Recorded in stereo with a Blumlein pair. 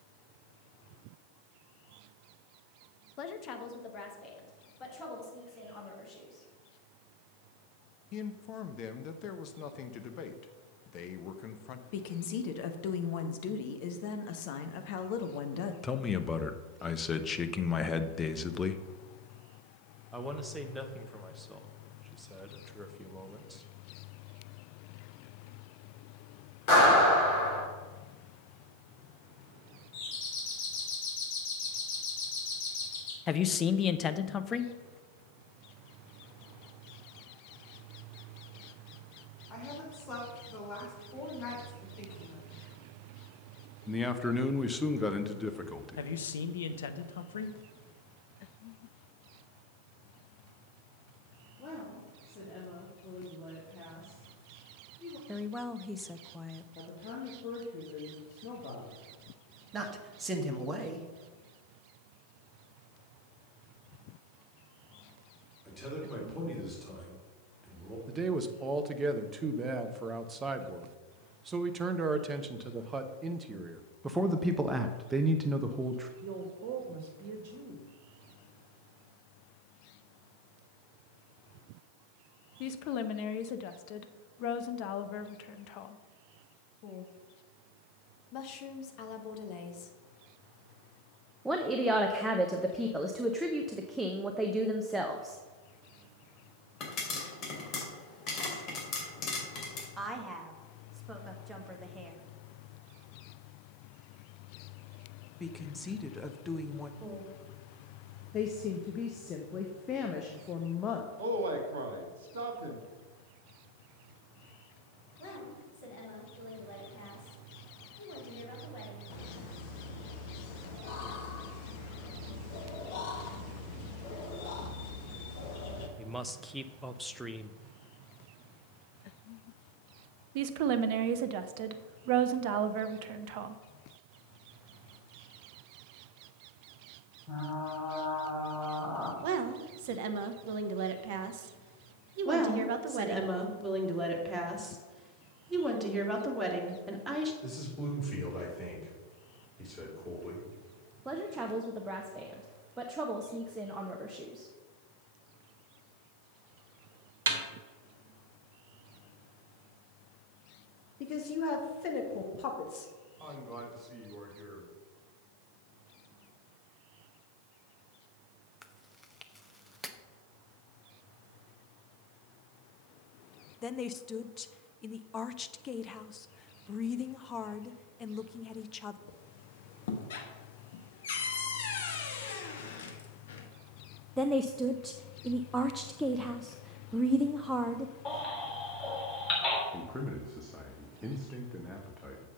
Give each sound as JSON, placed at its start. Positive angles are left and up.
{"t": 3.2, "sound": "a woman speaking", "azimuth_deg": 35, "distance_m": 0.9}
{"t": 8.1, "sound": "a man speaking", "azimuth_deg": 35, "distance_m": 0.8}
{"t": 11.9, "sound": "a woman speaking", "azimuth_deg": 50, "distance_m": 1.0}
{"t": 15.8, "sound": "a man speaking", "azimuth_deg": 20, "distance_m": 0.8}
{"t": 20.1, "sound": "a man speaking", "azimuth_deg": -5, "distance_m": 1.1}
{"t": 26.7, "sound": "a clap", "azimuth_deg": 50, "distance_m": 4.0}
{"t": 29.9, "sound": "a doorbell", "azimuth_deg": 50, "distance_m": 2.5}
{"t": 33.3, "sound": "a man speaking", "azimuth_deg": 25, "distance_m": 0.7}
{"t": 39.5, "sound": "a woman speaking", "azimuth_deg": 25, "distance_m": 3.5}
{"t": 43.9, "sound": "a man speaking", "azimuth_deg": 5, "distance_m": 0.8}
{"t": 46.0, "sound": "a man speaking", "azimuth_deg": 65, "distance_m": 0.8}
{"t": 51.6, "sound": "a woman speaking", "azimuth_deg": 25, "distance_m": 2.5}
{"t": 55.3, "sound": "a woman speaking", "azimuth_deg": 0, "distance_m": 0.7}
{"t": 56.8, "sound": "a man speaking", "azimuth_deg": 40, "distance_m": 1.9}
{"t": 59.7, "sound": "a man speaking", "azimuth_deg": -20, "distance_m": 1.5}
{"t": 65.7, "sound": "a man speaking", "azimuth_deg": 0, "distance_m": 3.5}
{"t": 68.1, "sound": "a man speaking", "azimuth_deg": -20, "distance_m": 0.9}
{"t": 74.0, "sound": "a man speaking", "azimuth_deg": -10, "distance_m": 0.7}
{"t": 76.2, "sound": "a woman speaking", "azimuth_deg": -45, "distance_m": 1.6}
{"t": 82.6, "sound": "a woman speaking", "azimuth_deg": 40, "distance_m": 0.8}
{"t": 86.8, "sound": "a woman speaking", "azimuth_deg": 40, "distance_m": 1.4}
{"t": 91.5, "sound": "a woman speaking", "azimuth_deg": -10, "distance_m": 0.8}
{"t": 96.8, "sound": "a pop", "azimuth_deg": 35, "distance_m": 2.5}
{"t": 100.0, "sound": "a woman speaking", "azimuth_deg": -15, "distance_m": 1.6}
{"t": 105.4, "sound": "a woman speaking", "azimuth_deg": 5, "distance_m": 0.9}
{"t": 107.0, "sound": "a woman speaking", "azimuth_deg": -20, "distance_m": 2.5}
{"t": 108.3, "sound": "a woman speaking", "azimuth_deg": 25, "distance_m": 1.0}
{"t": 111.2, "sound": "a man speaking", "azimuth_deg": -65, "distance_m": 1.6}
{"t": 115.2, "sound": "a woman speaking", "azimuth_deg": 55, "distance_m": 3.5}
{"t": 119.1, "sound": "laughter", "azimuth_deg": 50, "distance_m": 1.4}
{"t": 126.0, "sound": "a man speaking", "azimuth_deg": -5, "distance_m": 0.6}
{"t": 130.3, "sound": "a woman speaking", "azimuth_deg": -45, "distance_m": 0.7}
{"t": 137.3, "sound": "frying", "azimuth_deg": 40, "distance_m": 5.0}
{"t": 139.2, "sound": "a woman speaking", "azimuth_deg": -50, "distance_m": 0.9}
{"t": 142.2, "sound": "a woman speaking", "azimuth_deg": -10, "distance_m": 2.5}
{"t": 147.4, "sound": "a man speaking", "azimuth_deg": 25, "distance_m": 4.0}
{"t": 151.1, "sound": "a woman speaking", "azimuth_deg": -15, "distance_m": 1.1}
{"t": 157.3, "sound": "a snare drum", "azimuth_deg": -60, "distance_m": 1.5}
{"t": 161.0, "sound": "a woman speaking", "azimuth_deg": 40, "distance_m": 1.9}
{"t": 163.2, "sound": "a man speaking", "azimuth_deg": 0, "distance_m": 4.0}
{"t": 168.6, "sound": "chewing", "azimuth_deg": 0, "distance_m": 0.7}
{"t": 173.6, "sound": "a woman speaking", "azimuth_deg": 25, "distance_m": 0.6}
{"t": 179.1, "sound": "a squeak", "azimuth_deg": 65, "distance_m": 1.1}
{"t": 184.2, "sound": "a woman speaking", "azimuth_deg": -5, "distance_m": 0.5}
{"t": 188.1, "sound": "a baby crying", "azimuth_deg": 25, "distance_m": 3.5}
{"t": 189.7, "sound": "a man speaking", "azimuth_deg": 5, "distance_m": 1.3}